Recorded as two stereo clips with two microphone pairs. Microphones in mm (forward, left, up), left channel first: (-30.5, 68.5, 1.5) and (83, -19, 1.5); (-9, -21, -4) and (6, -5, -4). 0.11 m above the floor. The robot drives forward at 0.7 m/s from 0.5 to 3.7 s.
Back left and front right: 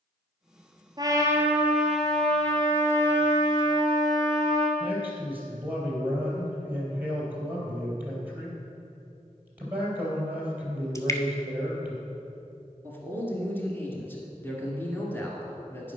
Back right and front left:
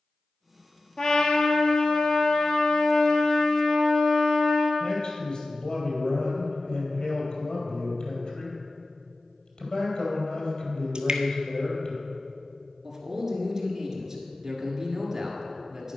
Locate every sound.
1.0 s a trumpet: 90° right, 1.1 m; by 4.7 s 155° right, 2 m
4.8 s a man speaking: 110° right, 3 m
10.9 s dripping: 80° left, 0.8 m
12.8 s a man speaking: 85° left, 1.8 m